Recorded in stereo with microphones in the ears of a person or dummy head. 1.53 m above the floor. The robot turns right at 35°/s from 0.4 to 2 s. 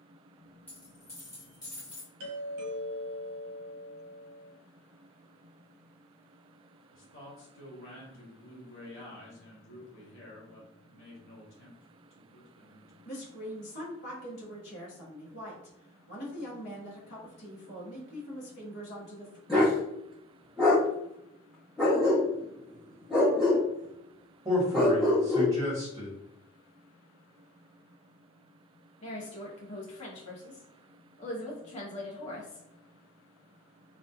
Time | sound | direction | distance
0.7 | a dropped coin | 15° left | 1.1 m
2.2 | a doorbell | 60° right (ahead or behind) | 0.7 m
6.9 | a man speaking | 65° left (ahead or behind) | 0.5 m
13.1 | a woman speaking | 55° left (ahead or behind) | 0.9 m
19.5 | a dog barking | centre (ahead or behind) | 0.9 m
24.4 | a man speaking | 15° right (ahead or behind) | 1.0 m
29.0 | a woman speaking | 35° left (ahead or behind) | 0.5 m